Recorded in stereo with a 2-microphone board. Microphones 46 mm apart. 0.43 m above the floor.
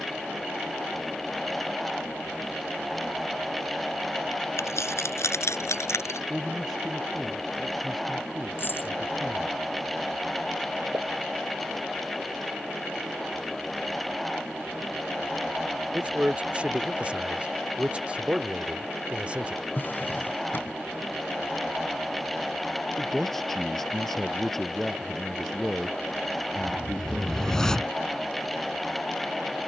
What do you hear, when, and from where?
4.6 s keys jangling: 75° left (ahead or behind)
6.3 s a man speaking: centre (ahead or behind)
8.6 s a dropped coin: 45° left (ahead or behind)
10.9 s a pop: 45° right (ahead or behind)
15.9 s a man speaking: 25° right (ahead or behind)
19.8 s a drawer: 45° left (ahead or behind)
23.0 s a man speaking: 5° left (ahead or behind)
26.6 s a whoosh: 10° left (ahead or behind)